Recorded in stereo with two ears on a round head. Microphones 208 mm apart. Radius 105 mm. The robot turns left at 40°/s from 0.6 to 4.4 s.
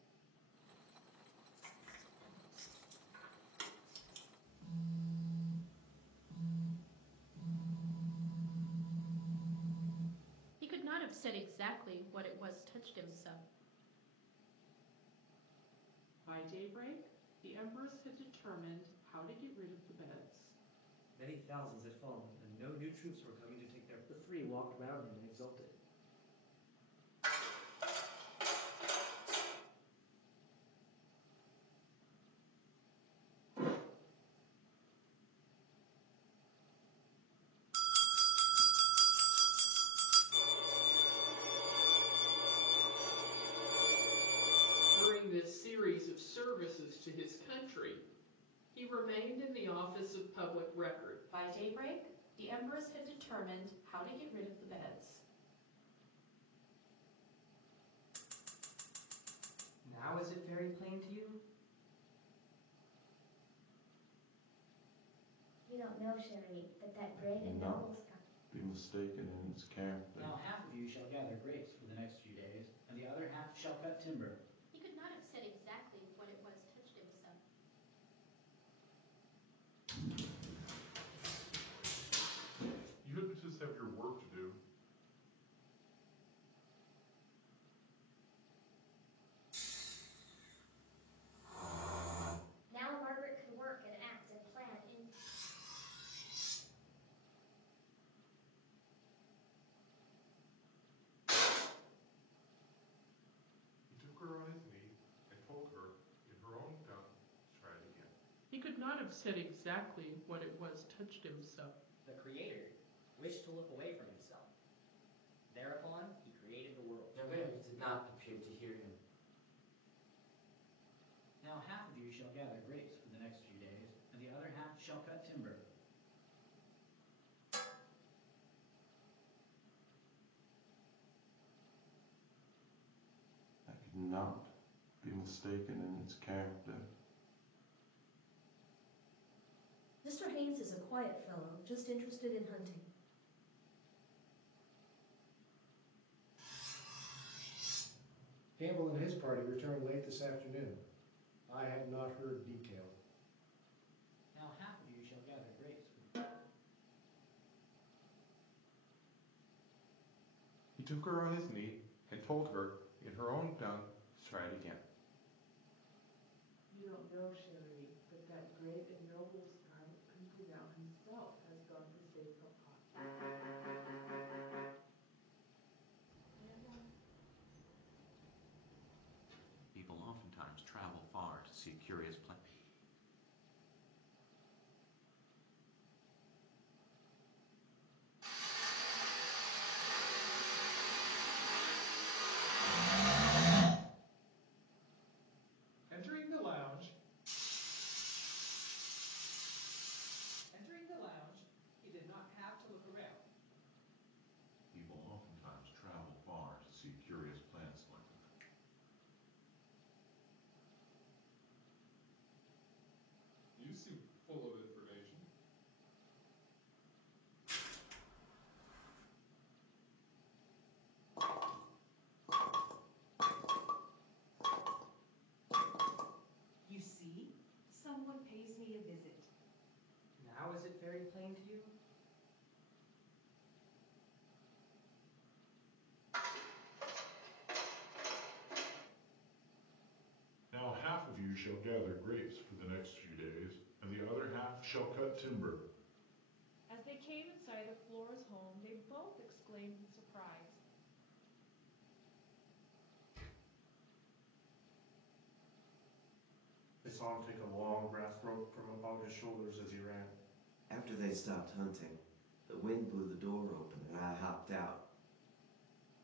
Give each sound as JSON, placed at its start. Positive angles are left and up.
{"t": 1.6, "sound": "crushing", "side_deg": 25, "distance_m": 1.2}
{"t": 4.4, "sound": "a phone buzzing", "side_deg": -65, "distance_m": 1.0}
{"t": 10.6, "sound": "a woman speaking", "side_deg": -60, "distance_m": 0.5}
{"t": 16.2, "sound": "a woman speaking", "side_deg": 55, "distance_m": 1.4}
{"t": 21.1, "sound": "a man speaking", "side_deg": -5, "distance_m": 1.7}
{"t": 24.1, "sound": "a man speaking", "side_deg": 25, "distance_m": 0.6}
{"t": 27.2, "sound": "a dropped coin", "side_deg": -20, "distance_m": 1.2}
{"t": 33.6, "sound": "a thud", "side_deg": -15, "distance_m": 1.0}
{"t": 37.7, "sound": "a bell", "side_deg": -75, "distance_m": 0.6}
{"t": 40.3, "sound": "a violin", "side_deg": 30, "distance_m": 1.6}
{"t": 44.9, "sound": "a woman speaking", "side_deg": 50, "distance_m": 0.8}
{"t": 51.3, "sound": "a woman speaking", "side_deg": 30, "distance_m": 2.0}
{"t": 58.1, "sound": "scissors", "side_deg": 5, "distance_m": 0.8}
{"t": 59.8, "sound": "a man speaking", "side_deg": 45, "distance_m": 2.0}
{"t": 65.7, "sound": "a woman speaking", "side_deg": 5, "distance_m": 2.0}
{"t": 67.2, "sound": "a man speaking", "side_deg": 20, "distance_m": 0.8}
{"t": 70.2, "sound": "a man speaking", "side_deg": 40, "distance_m": 2.0}
{"t": 74.7, "sound": "a woman speaking", "side_deg": -75, "distance_m": 1.1}
{"t": 79.9, "sound": "running footsteps", "side_deg": -30, "distance_m": 1.9}
{"t": 83.0, "sound": "a man speaking", "side_deg": -5, "distance_m": 1.6}
{"t": 89.5, "sound": "snoring", "side_deg": 10, "distance_m": 2.0}
{"t": 92.7, "sound": "a woman speaking", "side_deg": -20, "distance_m": 1.2}
{"t": 95.1, "sound": "cutlery clinking", "side_deg": 15, "distance_m": 1.1}
{"t": 101.3, "sound": "a gunshot", "side_deg": 50, "distance_m": 2.0}
{"t": 103.9, "sound": "a man speaking", "side_deg": 25, "distance_m": 2.5}
{"t": 108.5, "sound": "a woman speaking", "side_deg": -60, "distance_m": 0.6}
{"t": 112.0, "sound": "a man speaking", "side_deg": 65, "distance_m": 1.1}
{"t": 117.2, "sound": "a man speaking", "side_deg": 20, "distance_m": 2.5}
{"t": 121.4, "sound": "a man speaking", "side_deg": 0, "distance_m": 2.0}
{"t": 127.5, "sound": "dishes clattering", "side_deg": -30, "distance_m": 0.9}
{"t": 133.7, "sound": "a man speaking", "side_deg": -10, "distance_m": 1.0}
{"t": 140.0, "sound": "a woman speaking", "side_deg": 35, "distance_m": 0.8}
{"t": 146.4, "sound": "cutlery clinking", "side_deg": -5, "distance_m": 0.9}
{"t": 148.6, "sound": "a man speaking", "side_deg": -30, "distance_m": 1.3}
{"t": 154.3, "sound": "a man speaking", "side_deg": 60, "distance_m": 0.8}
{"t": 156.2, "sound": "a snare drum", "side_deg": -45, "distance_m": 1.1}
{"t": 160.8, "sound": "a man speaking", "side_deg": 15, "distance_m": 0.6}
{"t": 166.7, "sound": "a woman speaking", "side_deg": 45, "distance_m": 1.7}
{"t": 172.9, "sound": "a violin", "side_deg": 15, "distance_m": 0.6}
{"t": 176.1, "sound": "a child speaking", "side_deg": 20, "distance_m": 2.0}
{"t": 179.8, "sound": "a man speaking", "side_deg": 80, "distance_m": 0.6}
{"t": 182.4, "sound": "whispering", "side_deg": -10, "distance_m": 1.6}
{"t": 188.2, "sound": "sawing", "side_deg": -15, "distance_m": 1.0}
{"t": 192.6, "sound": "snoring", "side_deg": 10, "distance_m": 0.6}
{"t": 195.9, "sound": "a woman speaking", "side_deg": -60, "distance_m": 1.1}
{"t": 197.3, "sound": "frying", "side_deg": 25, "distance_m": 2.0}
{"t": 200.5, "sound": "a woman speaking", "side_deg": -35, "distance_m": 1.1}
{"t": 204.7, "sound": "a man speaking", "side_deg": 50, "distance_m": 1.1}
{"t": 208.4, "sound": "a finger snap", "side_deg": 30, "distance_m": 0.8}
{"t": 213.6, "sound": "a man speaking", "side_deg": 30, "distance_m": 1.7}
{"t": 217.5, "sound": "crushing", "side_deg": 30, "distance_m": 1.8}
{"t": 221.2, "sound": "knocking", "side_deg": 20, "distance_m": 0.5}
{"t": 226.7, "sound": "a woman speaking", "side_deg": 15, "distance_m": 1.8}
{"t": 230.2, "sound": "a man speaking", "side_deg": -10, "distance_m": 1.3}
{"t": 236.1, "sound": "a dropped coin", "side_deg": -15, "distance_m": 1.0}
{"t": 240.5, "sound": "a man speaking", "side_deg": -85, "distance_m": 1.1}
{"t": 246.7, "sound": "a woman speaking", "side_deg": 25, "distance_m": 0.6}
{"t": 253.2, "sound": "a door slam", "side_deg": 25, "distance_m": 2.5}
{"t": 256.8, "sound": "a man speaking", "side_deg": 5, "distance_m": 1.3}
{"t": 260.7, "sound": "a man speaking", "side_deg": -35, "distance_m": 0.7}